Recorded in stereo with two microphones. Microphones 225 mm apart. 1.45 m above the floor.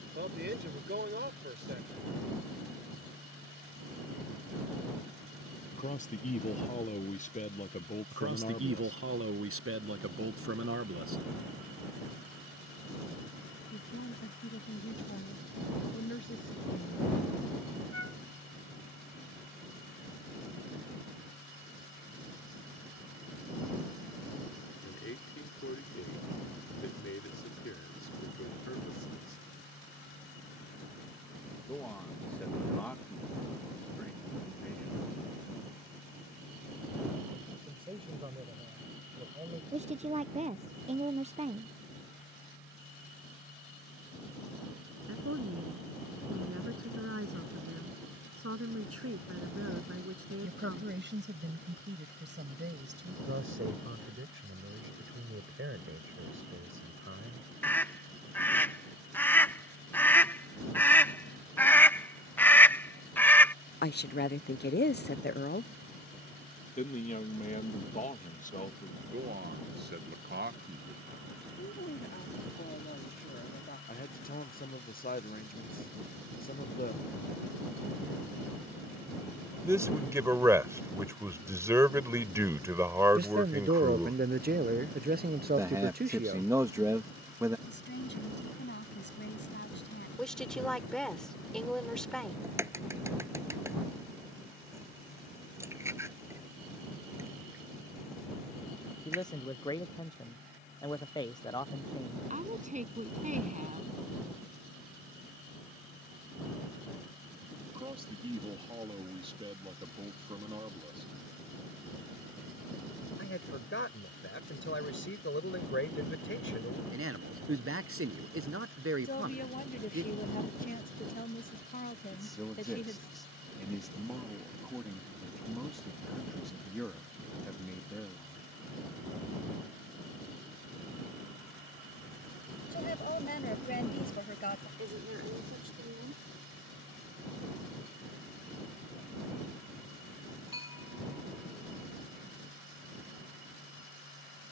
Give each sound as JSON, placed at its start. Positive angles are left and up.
{"t": 0.1, "sound": "a man speaking", "side_deg": -50}
{"t": 5.7, "sound": "a man speaking", "side_deg": 35}
{"t": 8.1, "sound": "a man speaking", "side_deg": -75}
{"t": 13.7, "sound": "a woman speaking", "side_deg": 55}
{"t": 17.9, "sound": "a flute", "side_deg": -80}
{"t": 24.8, "sound": "a man speaking", "side_deg": 70}
{"t": 31.7, "sound": "a man speaking", "side_deg": 5}
{"t": 37.6, "sound": "a man speaking", "side_deg": -20}
{"t": 39.7, "sound": "a woman speaking", "side_deg": -30}
{"t": 45.1, "sound": "a woman speaking", "side_deg": -85}
{"t": 50.4, "sound": "a woman speaking", "side_deg": -55}
{"t": 53.2, "sound": "a man speaking", "side_deg": -65}
{"t": 57.6, "sound": "a scream", "side_deg": 10}
{"t": 63.8, "sound": "a woman speaking", "side_deg": 50}
{"t": 66.8, "sound": "a man speaking", "side_deg": 35}
{"t": 69.1, "sound": "a man speaking", "side_deg": -45}
{"t": 71.6, "sound": "a woman speaking", "side_deg": 50}
{"t": 73.9, "sound": "a man speaking", "side_deg": 40}
{"t": 79.6, "sound": "a man speaking", "side_deg": -15}
{"t": 83.2, "sound": "a man speaking", "side_deg": -45}
{"t": 85.6, "sound": "a man speaking", "side_deg": -15}
{"t": 87.7, "sound": "a woman speaking", "side_deg": 50}
{"t": 90.2, "sound": "a woman speaking", "side_deg": 5}
{"t": 92.4, "sound": "a crack", "side_deg": -10}
{"t": 99.0, "sound": "a man speaking", "side_deg": 15}
{"t": 102.3, "sound": "a woman speaking", "side_deg": -35}
{"t": 107.7, "sound": "a man speaking", "side_deg": -25}
{"t": 113.2, "sound": "a man speaking", "side_deg": 60}
{"t": 116.9, "sound": "a man speaking", "side_deg": -70}
{"t": 119.0, "sound": "a woman speaking", "side_deg": 40}
{"t": 122.1, "sound": "a man speaking", "side_deg": 0}
{"t": 132.7, "sound": "a woman speaking", "side_deg": 40}
{"t": 134.8, "sound": "a woman speaking", "side_deg": -90}
{"t": 140.5, "sound": "a bell", "side_deg": -15}